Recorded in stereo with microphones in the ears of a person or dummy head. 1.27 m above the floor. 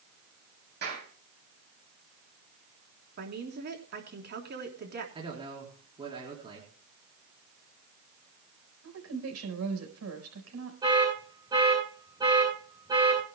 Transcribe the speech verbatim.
By means of it, I can calculate the depth. I don't know what I look like. How the conviction arose at first, I cannot...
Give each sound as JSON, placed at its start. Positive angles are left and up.
{"t": 0.8, "sound": "a clap", "side_deg": -45, "distance_m": 8.5}
{"t": 3.2, "sound": "a woman speaking", "side_deg": -50, "distance_m": 3.5}
{"t": 5.2, "sound": "a man speaking", "side_deg": -20, "distance_m": 3.5}
{"t": 8.8, "sound": "a woman speaking", "side_deg": -80, "distance_m": 5.0}
{"t": 10.8, "sound": "an alarm", "side_deg": -15, "distance_m": 10.0}